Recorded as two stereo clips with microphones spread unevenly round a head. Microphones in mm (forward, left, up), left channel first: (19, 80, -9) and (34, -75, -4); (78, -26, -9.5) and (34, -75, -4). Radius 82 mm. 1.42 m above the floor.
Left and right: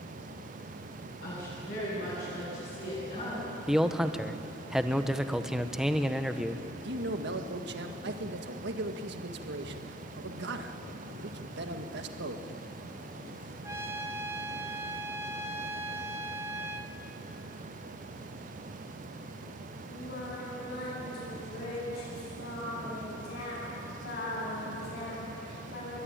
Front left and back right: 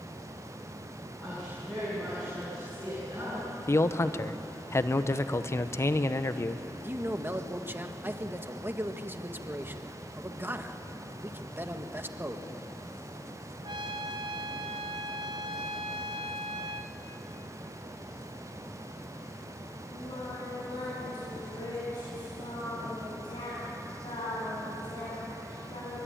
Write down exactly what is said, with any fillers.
The old hunter had no difficulty in obtaining an interview. Do you know Melek, old chap? I think that's a regular piece of inspiration. A regatta. We can bet on the best boat.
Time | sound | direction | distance
1.2 | a woman speaking | 135° left | 9 m
3.7 | a man speaking | 5° left | 1.2 m
6.8 | a man speaking | 75° right | 1.7 m
13.6 | a trumpet | 160° right | 0.7 m
19.9 | singing | 75° left | 9.5 m